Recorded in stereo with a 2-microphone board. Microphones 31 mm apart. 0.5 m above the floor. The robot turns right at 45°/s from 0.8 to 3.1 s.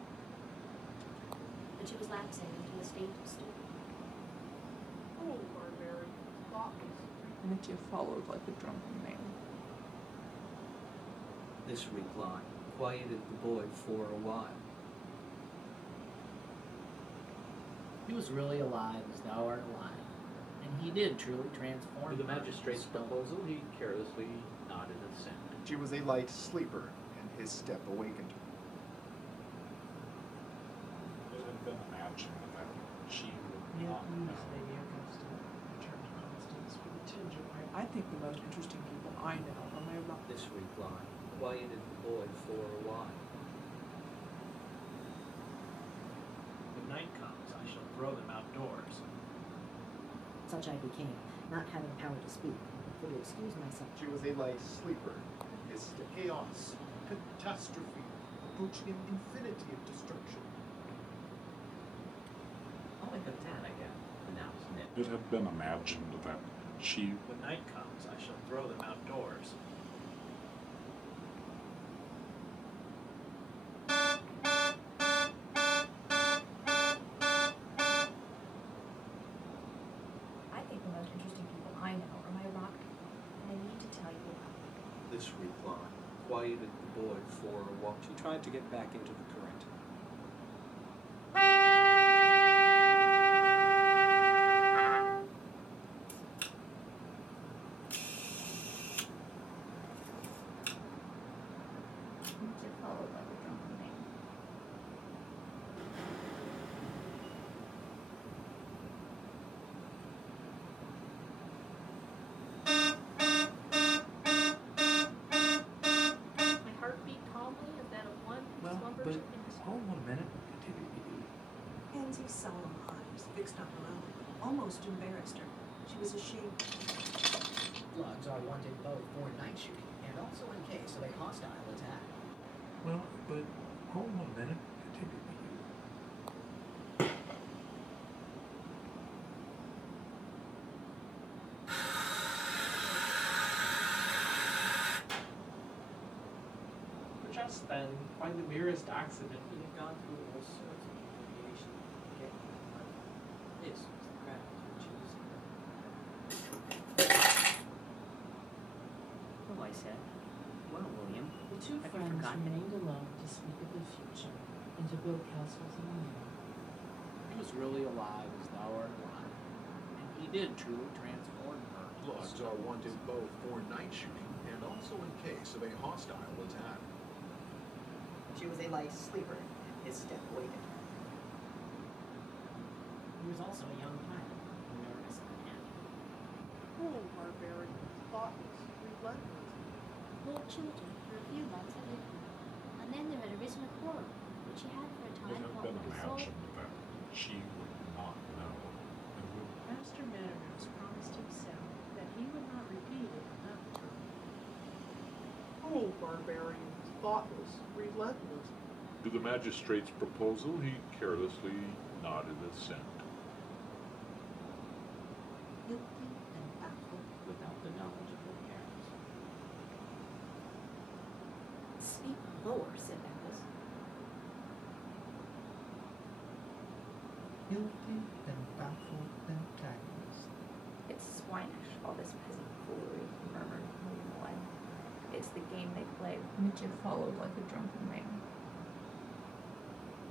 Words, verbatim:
And she was lapsing into a state of stupor. Oh, Barbary. Mitya followed like a drunken man. This reply quieted the boy for a while. He was really alive as thou art alive, and he did truly transform. To the magistrate's proposal, he carelessly nodded assent. She was a light sleeper, and his step awakened her. It had been imagined that she would not know. I think the most interesting people I know are my about this reply quieted the boy for a while. When night comes, I shall throw them outdoors. Such I became, not having power to speak. For to excuse myself. She was a light sleeper. His chaos, catastrophe, approaching an infinity of destruction. Only Catan again, announced Nick. It had been imagined that she... When night comes, I shall throw them outdoors. I think the most interesting people I know are my rock people, and I need to tell you about them. This reply quieted the boy for a while. She tried to get back into the current. Anzie's solemn eyes, fixed on her own, almost embarrassed her. She was ashamed. Slugs are wanted both for night shooting and also in case of a hostile attack. Well, but hold on a minute. Continue to you. But just then, by the merest accident, he had gone through all sorts of humiliation. This was the craft which he was. Oh, I said. Well, William, the two have friends remained alone to speak of the future and to build castles in the air. He was really alive as thou art alive, and he did truly transform her. Slugs are wanted both for night shooting and also in case of a hostile attack. She was a light sleeper, and his step awakened her. He was also a young pilot, nervous and happy. Oh, barbarian, thoughtless, relentless. Four children for a few months had lived with him, and then there had arisen a quarrel, which he had for a time thought would resolve. It had been imagined that she would not know. Master Manners promised himself that he would not repeat it another time. Oh, barbarian, thoughtless, relentless. To the magistrate's proposal, he carelessly nodded assent. Guilty and baffled without the knowledge of her parents. Speak lower, said Nicholas. Guilty and baffled antagonist. It's swinish, all this peasant foolery, murmured William away. It's the game they play. Mitya followed like a drunken man.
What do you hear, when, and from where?
1.8 s a woman speaking: 10° right, 1.5 m; by 3.8 s 50° left, 1.5 m
5.2 s a woman speaking: 50° left (ahead or behind), 1.5 m
7.4 s a woman speaking: centre (ahead or behind), 0.7 m
11.7 s a man speaking: 10° right (ahead or behind), 3 m
18.1 s a man speaking: 35° right (ahead or behind), 1.8 m
22.1 s a man speaking: 45° left (ahead or behind), 0.9 m
25.7 s a man speaking: 10° left (ahead or behind), 0.8 m
31.3 s a man speaking: 15° left (ahead or behind), 4.5 m
33.7 s a woman speaking: 10° right (ahead or behind), 3.5 m
37.7 s a woman speaking: 20° right (ahead or behind), 0.7 m
40.3 s a man speaking: centre (ahead or behind), 4 m
46.7 s a man speaking: 45° left (ahead or behind), 2 m
50.5 s a man speaking: 5° right (ahead or behind), 0.7 m
54.0 s a man speaking: 5° right (ahead or behind), 3.5 m
56.1 s a man speaking: 30° right (ahead or behind), 1.3 m
63.0 s a man speaking: 30° left (ahead or behind), 3 m
65.0 s a man speaking: 30° right (ahead or behind), 0.7 m
67.3 s a man speaking: 5° left (ahead or behind), 2.5 m
73.9 s an alarm: 20° left (ahead or behind), 0.8 m
80.5 s a woman speaking: 65° left (ahead or behind), 1.9 m
85.1 s a man speaking: 15° left (ahead or behind), 2 m
88.0 s a man speaking: 15° right (ahead or behind), 0.7 m
91.3 s a trumpet: 60° left (ahead or behind), 0.6 m
96.1 s a camera shutter: 65° left (ahead or behind), 1.1 m
102.4 s a woman speaking: 55° left (ahead or behind), 1.5 m
105.8 s an explosion: 10° right (ahead or behind), 1.3 m
112.7 s an alarm: 15° right (ahead or behind), 2.5 m
116.6 s a woman speaking: 20° left (ahead or behind), 1.3 m
118.6 s a man speaking: 15° left (ahead or behind), 0.7 m
121.9 s a woman speaking: centre (ahead or behind), 4 m
126.6 s keys jangling: 25° left (ahead or behind), 0.8 m
127.9 s a man speaking: 5° right (ahead or behind), 3 m
132.8 s a man speaking: 25° right (ahead or behind), 3 m
137.0 s a gunshot: 75° left (ahead or behind), 1.5 m
141.7 s crushing: 5° right (ahead or behind), 2.5 m
145.1 s a clap: 10° left (ahead or behind), 4.5 m
147.2 s a woman speaking: 5° left (ahead or behind), 3 m
149.5 s a man speaking: 25° left (ahead or behind), 3.5 m
156.3 s a pop: 65° left (ahead or behind), 1.7 m
159.5 s a man speaking: 20° left (ahead or behind), 0.9 m
161.5 s a woman speaking: centre (ahead or behind), 1.9 m
167.3 s a man speaking: 20° right (ahead or behind), 0.7 m
172.0 s a man speaking: 20° right (ahead or behind), 1.4 m
178.3 s a man speaking: 10° right (ahead or behind), 2 m
183.2 s a man speaking: 20° right (ahead or behind), 3.5 m
186.8 s a woman speaking: 20° left (ahead or behind), 0.8 m
190.2 s a woman speaking: 20° right (ahead or behind), 0.9 m
195.3 s a man speaking: 40° left (ahead or behind), 3 m
199.6 s a woman speaking: 30° left (ahead or behind), 1.3 m
205.6 s a woman speaking: 40° left (ahead or behind), 1.5 m
209.0 s a man speaking: 35° left (ahead or behind), 0.8 m
215.7 s a woman speaking: 25° left (ahead or behind), 4 m
217.2 s a man speaking: 25° right (ahead or behind), 3.5 m
221.8 s a woman speaking: 55° left (ahead or behind), 1.4 m
227.5 s a woman speaking: 60° left (ahead or behind), 2 m
230.9 s a woman speaking: 35° left (ahead or behind), 1.2 m
236.4 s a woman speaking: 30° right (ahead or behind), 2 m